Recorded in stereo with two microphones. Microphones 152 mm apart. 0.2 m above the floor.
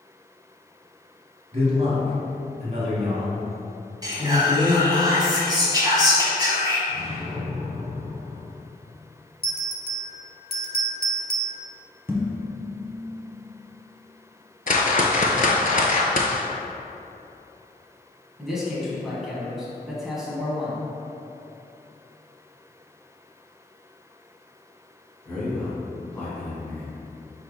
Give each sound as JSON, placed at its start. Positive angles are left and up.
{"t": 1.5, "sound": "a man speaking", "side_deg": -45, "distance_m": 1.4}
{"t": 4.0, "sound": "whispering", "side_deg": -25, "distance_m": 1.0}
{"t": 6.9, "sound": "a whoosh", "side_deg": -15, "distance_m": 1.1}
{"t": 9.4, "sound": "a bell", "side_deg": 85, "distance_m": 0.6}
{"t": 12.1, "sound": "dishes clattering", "side_deg": -15, "distance_m": 0.8}
{"t": 14.7, "sound": "a whoosh", "side_deg": 60, "distance_m": 0.6}
{"t": 18.4, "sound": "a man speaking", "side_deg": 0, "distance_m": 1.2}
{"t": 25.2, "sound": "a man speaking", "side_deg": 5, "distance_m": 1.9}